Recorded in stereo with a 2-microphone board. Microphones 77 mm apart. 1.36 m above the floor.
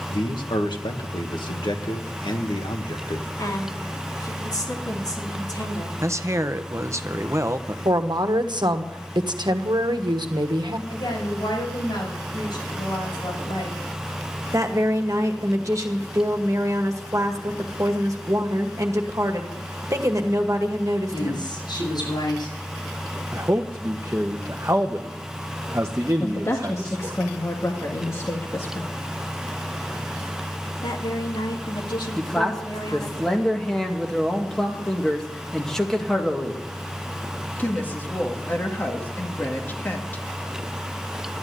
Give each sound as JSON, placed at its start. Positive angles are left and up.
{"t": 0.1, "sound": "a man speaking", "side_deg": 80, "distance_m": 1.6}
{"t": 3.4, "sound": "a woman speaking", "side_deg": 55, "distance_m": 4.0}
{"t": 6.0, "sound": "a man speaking", "side_deg": -40, "distance_m": 0.8}
{"t": 7.8, "sound": "a woman speaking", "side_deg": -70, "distance_m": 1.3}
{"t": 10.9, "sound": "a woman speaking", "side_deg": 75, "distance_m": 6.5}
{"t": 14.5, "sound": "a woman speaking", "side_deg": -45, "distance_m": 2.0}
{"t": 21.1, "sound": "a woman speaking", "side_deg": 75, "distance_m": 8.5}
{"t": 23.3, "sound": "a man speaking", "side_deg": -35, "distance_m": 1.0}
{"t": 26.2, "sound": "a woman speaking", "side_deg": 40, "distance_m": 1.7}
{"t": 30.8, "sound": "a woman speaking", "side_deg": 75, "distance_m": 2.5}
{"t": 32.2, "sound": "a man speaking", "side_deg": 5, "distance_m": 2.0}
{"t": 37.6, "sound": "a woman speaking", "side_deg": 25, "distance_m": 2.0}